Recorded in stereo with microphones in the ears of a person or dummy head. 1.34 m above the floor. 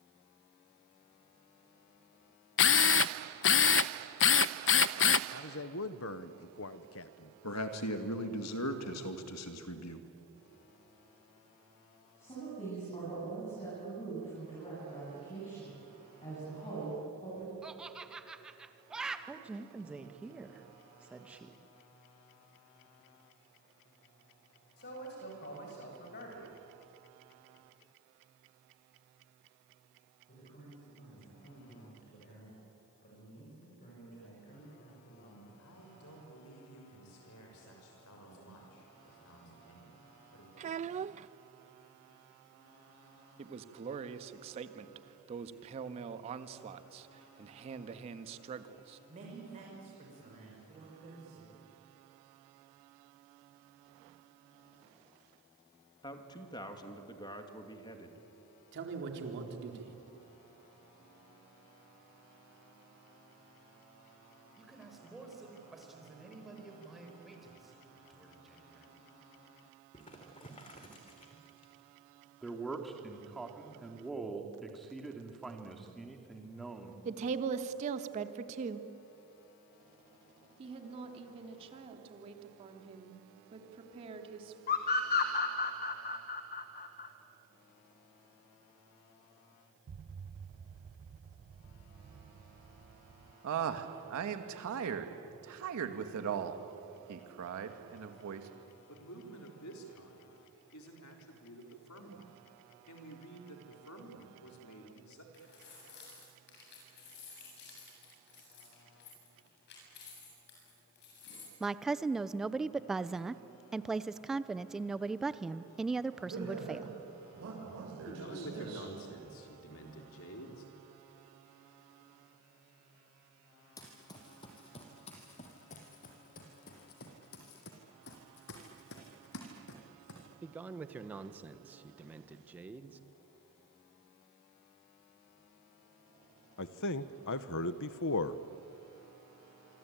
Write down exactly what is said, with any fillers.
How does Woodburn? Inquired the captain. Perhaps he had really deserved his hostess's rebuke. Some of these are but one step removed from direct gratification. As a whole, open... Oh, Jenkins ain't here, said she. So I still call myself a guardian. Henry? It was glorious excitement, those pell-mell onslaughts and hand-to-hand struggles. Many thanks for About two thousand of the guards were beheaded. Tell me what you want to do to him. You can ask more silly questions than anybody of my acquaintance, retorted Jack. Their works in cotton and wool exceeded in fineness anything known. The table is still spread for two. He had not even a child to wait upon him, but prepared his... Ah, I am tired, tired with it all, he cried in a voice. But movement of this kind is an attribute of the firmament, and we read that the firmament was made in the second. My cousin knows nobody but Bazin, and places confidence in nobody but him. Any other person would fail. What was there just with your nonsense? Gone with your nonsense, you demented jades. I think I've heard it before.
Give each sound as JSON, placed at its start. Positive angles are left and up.
{"t": 2.6, "sound": "a drill", "side_deg": 60, "distance_m": 0.6}
{"t": 5.3, "sound": "a man speaking", "side_deg": 65, "distance_m": 1.1}
{"t": 7.4, "sound": "a man speaking", "side_deg": 80, "distance_m": 2.0}
{"t": 12.2, "sound": "a woman speaking", "side_deg": 25, "distance_m": 8.5}
{"t": 17.6, "sound": "laughter", "side_deg": -5, "distance_m": 1.4}
{"t": 19.3, "sound": "a woman speaking", "side_deg": -5, "distance_m": 1.6}
{"t": 24.8, "sound": "a man speaking", "side_deg": 55, "distance_m": 6.0}
{"t": 30.3, "sound": "a man speaking", "side_deg": 40, "distance_m": 8.0}
{"t": 35.6, "sound": "a man speaking", "side_deg": 80, "distance_m": 6.5}
{"t": 40.6, "sound": "a child speaking", "side_deg": -35, "distance_m": 0.6}
{"t": 43.4, "sound": "a man speaking", "side_deg": -35, "distance_m": 1.5}
{"t": 49.1, "sound": "a man speaking", "side_deg": -30, "distance_m": 5.5}
{"t": 56.0, "sound": "a man speaking", "side_deg": 20, "distance_m": 2.5}
{"t": 58.7, "sound": "a man speaking", "side_deg": -60, "distance_m": 4.0}
{"t": 64.6, "sound": "a man speaking", "side_deg": -5, "distance_m": 5.0}
{"t": 69.9, "sound": "crumpling", "side_deg": 25, "distance_m": 3.0}
{"t": 72.4, "sound": "a man speaking", "side_deg": 0, "distance_m": 2.5}
{"t": 77.0, "sound": "a woman speaking", "side_deg": -40, "distance_m": 1.6}
{"t": 80.6, "sound": "a woman speaking", "side_deg": -30, "distance_m": 3.0}
{"t": 84.7, "sound": "a scream", "side_deg": 45, "distance_m": 1.2}
{"t": 89.9, "sound": "an explosion", "side_deg": -50, "distance_m": 0.8}
{"t": 93.4, "sound": "a man speaking", "side_deg": -70, "distance_m": 2.5}
{"t": 98.9, "sound": "a man speaking", "side_deg": 85, "distance_m": 4.0}
{"t": 105.3, "sound": "keys jangling", "side_deg": 55, "distance_m": 7.5}
{"t": 111.6, "sound": "a woman speaking", "side_deg": 0, "distance_m": 0.7}
{"t": 116.2, "sound": "a man speaking", "side_deg": -75, "distance_m": 7.0}
{"t": 118.1, "sound": "a man speaking", "side_deg": 70, "distance_m": 3.5}
{"t": 123.8, "sound": "running footsteps", "side_deg": 20, "distance_m": 3.0}
{"t": 130.4, "sound": "a man speaking", "side_deg": -10, "distance_m": 1.3}
{"t": 136.6, "sound": "a man speaking", "side_deg": 60, "distance_m": 0.9}